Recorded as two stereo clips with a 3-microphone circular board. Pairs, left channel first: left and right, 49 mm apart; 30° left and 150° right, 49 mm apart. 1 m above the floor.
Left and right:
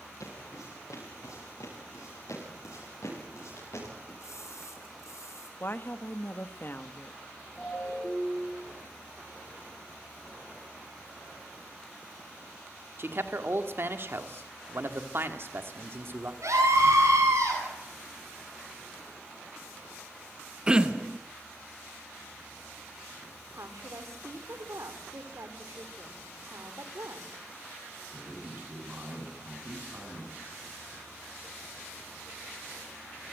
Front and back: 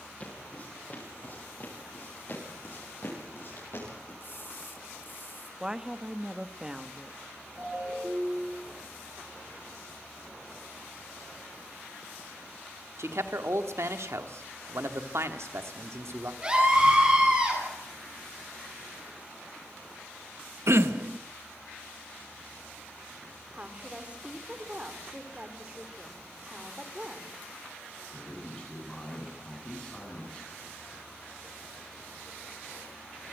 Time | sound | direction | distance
0.2 | footsteps | 85° left | 9 m
4.2 | a splash | 75° left | 3.5 m
5.6 | a woman speaking | 135° left | 1.3 m
7.6 | a ringtone | 165° left | 8.5 m
13.0 | a man speaking | 130° right | 1.9 m
16.4 | a scream | 80° right | 8.5 m
20.7 | throat clearing | 160° right | 1.0 m
23.5 | a woman speaking | 85° right | 3 m
28.1 | a man speaking | 40° right | 9 m